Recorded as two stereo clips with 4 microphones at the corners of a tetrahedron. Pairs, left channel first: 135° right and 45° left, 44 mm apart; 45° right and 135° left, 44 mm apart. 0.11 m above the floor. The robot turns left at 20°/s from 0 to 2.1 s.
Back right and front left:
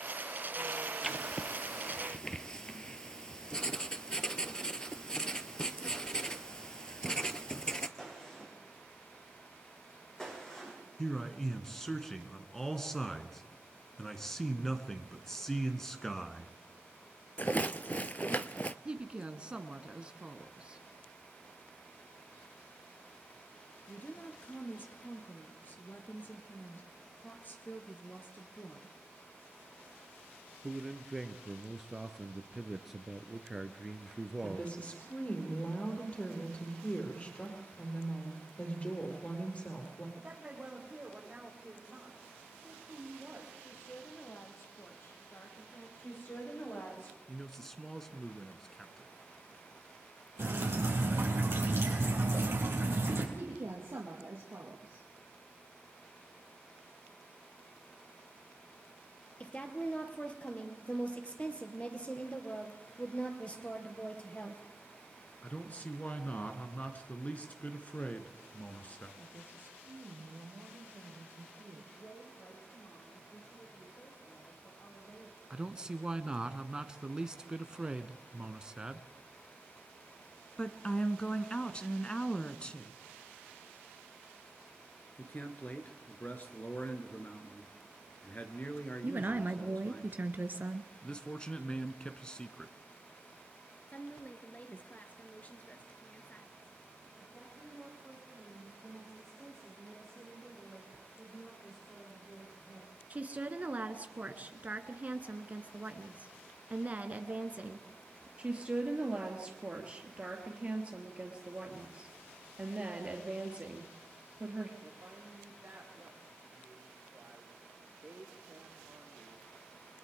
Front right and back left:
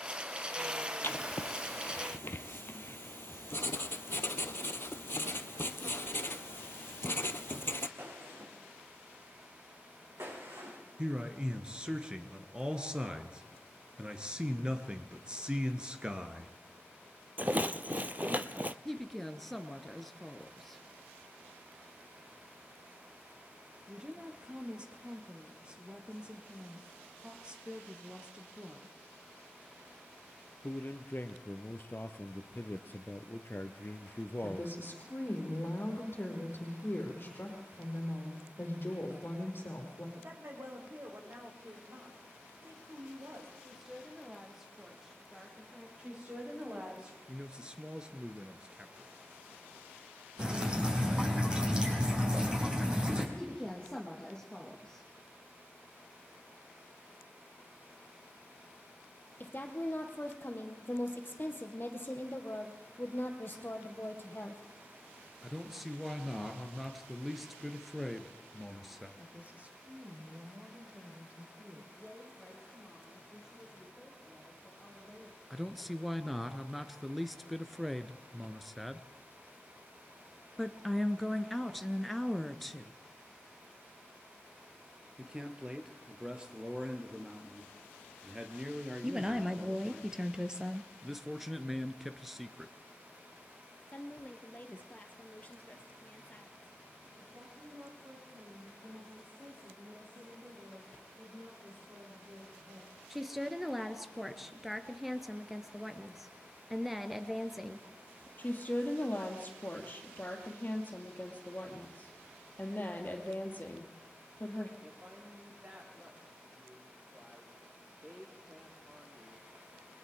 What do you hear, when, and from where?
1.0 s writing: 40° right, 1.1 m; by 7.9 s 60° right, 1.1 m
8.0 s a gunshot: 150° left, 7 m
11.0 s a man speaking: 160° left, 1.8 m
17.4 s a rattle: straight behind, 0.7 m
18.9 s a woman speaking: 40° left, 1.6 m
23.9 s a woman speaking: 165° right, 2.5 m
30.6 s a man speaking: 35° right, 1.6 m
34.4 s a woman speaking: 75° right, 4.5 m
40.2 s a woman speaking: 115° left, 7.5 m
43.6 s a woman speaking: 145° right, 5 m
46.0 s a woman speaking: 160° right, 9.5 m
47.3 s a man speaking: 160° left, 1.3 m
50.4 s dripping: 65° left, 4.5 m
53.4 s a woman speaking: 30° left, 3.5 m
59.4 s a woman speaking: 75° right, 3 m
65.4 s a man speaking: 140° right, 2.0 m
69.2 s a woman speaking: 85° left, 4.5 m
71.9 s a woman speaking: 150° right, 6 m
75.5 s a man speaking: 50° left, 1.1 m
80.6 s a woman speaking: 135° right, 1.1 m
85.2 s a man speaking: 165° right, 2.5 m
89.0 s a woman speaking: 65° left, 1.6 m
91.0 s a man speaking: 150° right, 1.1 m
93.9 s a woman speaking: 85° right, 2 m
97.2 s a woman speaking: 150° left, 8.5 m
103.1 s a woman speaking: 50° left, 1.6 m
108.4 s a woman speaking: 10° right, 3 m
114.8 s a woman speaking: 85° left, 8.5 m